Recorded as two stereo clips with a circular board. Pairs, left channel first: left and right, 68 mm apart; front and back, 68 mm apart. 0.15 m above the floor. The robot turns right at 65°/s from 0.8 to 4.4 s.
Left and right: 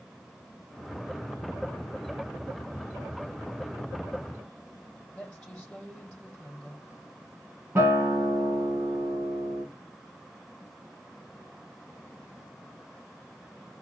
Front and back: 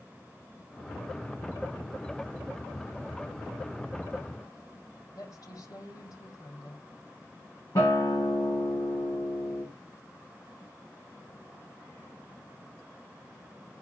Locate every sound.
5.2 s a woman speaking: 15° left, 5.5 m
7.8 s a guitar: 30° right, 4.5 m